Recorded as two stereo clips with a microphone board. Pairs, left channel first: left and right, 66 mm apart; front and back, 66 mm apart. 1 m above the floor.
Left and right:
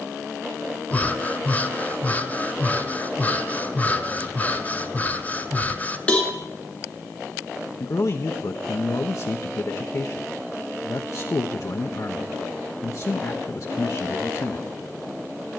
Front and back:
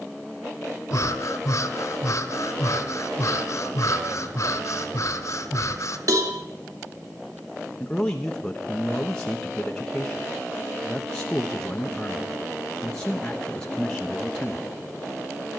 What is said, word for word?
An early youth book came well received a good education. He left school to join the army, and soon after was commissioned as a lieutenant.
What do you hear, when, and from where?
0.9 s breathing: 30° left, 1.7 m
6.1 s a cowbell: 160° left, 2 m
7.8 s a man speaking: 75° left, 1.0 m